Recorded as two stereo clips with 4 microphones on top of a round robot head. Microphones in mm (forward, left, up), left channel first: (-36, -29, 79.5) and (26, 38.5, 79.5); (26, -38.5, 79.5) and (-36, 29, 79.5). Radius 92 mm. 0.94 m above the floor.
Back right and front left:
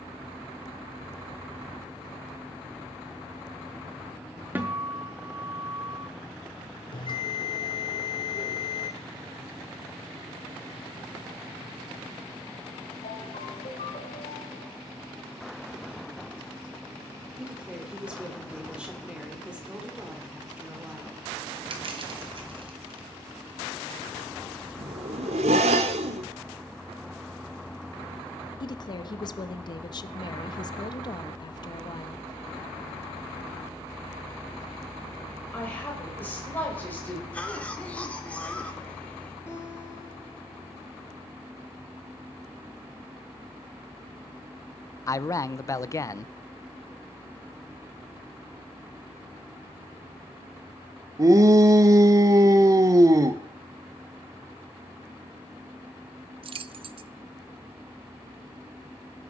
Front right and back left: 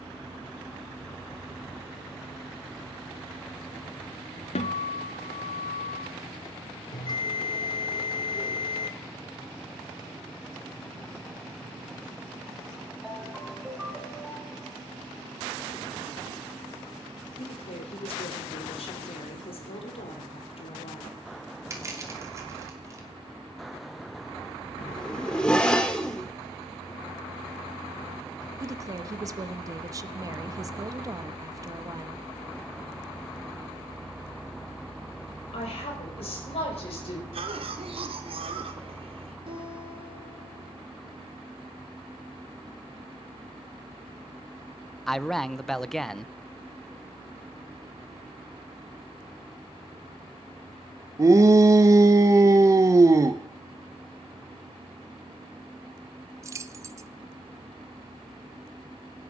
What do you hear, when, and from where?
4.5 s a guitar: 25° right, 0.8 m
6.9 s a bell: 90° right, 1.4 m
13.0 s a ringtone: 140° right, 3.5 m
17.4 s a woman speaking: 30° right, 3 m
21.7 s crushing: 75° left, 2.5 m
24.8 s a zipper: 35° left, 0.9 m
28.6 s a woman speaking: 175° right, 1.0 m
35.5 s a woman speaking: 60° right, 5.5 m
37.3 s a cough: 150° left, 2.5 m
39.5 s a guitar: 160° left, 4.5 m
45.1 s a man speaking: 130° right, 0.5 m
51.2 s a shout: 90° left, 0.8 m
56.4 s keys jangling: 75° left, 0.6 m